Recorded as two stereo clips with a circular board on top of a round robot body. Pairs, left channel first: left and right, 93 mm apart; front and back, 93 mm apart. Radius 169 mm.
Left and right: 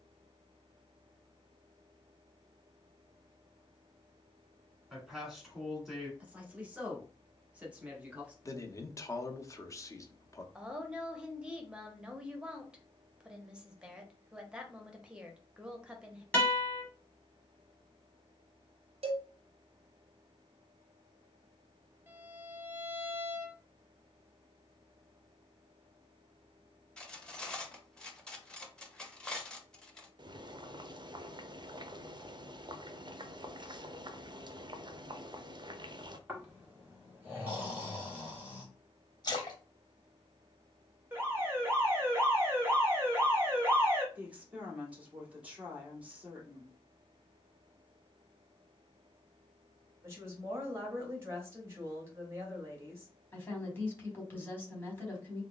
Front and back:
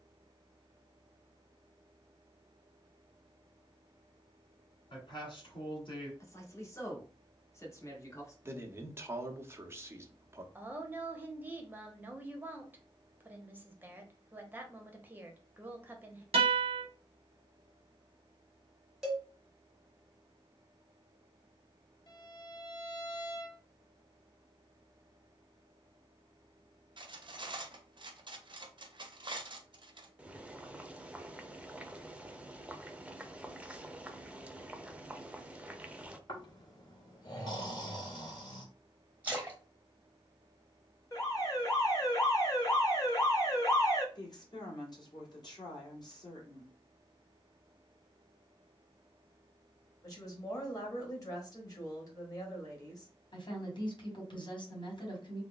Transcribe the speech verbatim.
I passed whole day. Precisely so, said Smerdyakov. Then an intolerable thirst seized upon... Oh, no, indeed, Mum. No, you won't, put in Missus Barrett, who at that moment appeared, gruel cup in hand. The experiment is worth a try, I'm certain. But she was more elaborately dressed and jeweled than the other ladies. I found that these people possessed the method of communication.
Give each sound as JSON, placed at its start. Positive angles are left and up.
{"t": 4.9, "sound": "a man speaking", "azimuth_deg": -5, "distance_m": 2.5}
{"t": 6.2, "sound": "a man speaking", "azimuth_deg": -25, "distance_m": 1.1}
{"t": 8.4, "sound": "a man speaking", "azimuth_deg": 130, "distance_m": 0.9}
{"t": 10.6, "sound": "a woman speaking", "azimuth_deg": -150, "distance_m": 1.1}
{"t": 16.3, "sound": "a guitar", "azimuth_deg": 165, "distance_m": 0.7}
{"t": 19.0, "sound": "a cowbell", "azimuth_deg": -90, "distance_m": 0.6}
{"t": 22.1, "sound": "a violin", "azimuth_deg": -25, "distance_m": 1.1}
{"t": 27.0, "sound": "cutlery clinking", "azimuth_deg": 170, "distance_m": 1.0}
{"t": 30.2, "sound": "boiling", "azimuth_deg": -105, "distance_m": 0.6}
{"t": 36.3, "sound": "snoring", "azimuth_deg": -25, "distance_m": 2.0}
{"t": 39.2, "sound": "a splash", "azimuth_deg": 115, "distance_m": 1.9}
{"t": 41.1, "sound": "an alarm", "azimuth_deg": -35, "distance_m": 1.7}
{"t": 44.1, "sound": "a woman speaking", "azimuth_deg": -20, "distance_m": 1.9}
{"t": 50.0, "sound": "a woman speaking", "azimuth_deg": -35, "distance_m": 1.9}
{"t": 53.3, "sound": "a woman speaking", "azimuth_deg": 20, "distance_m": 1.4}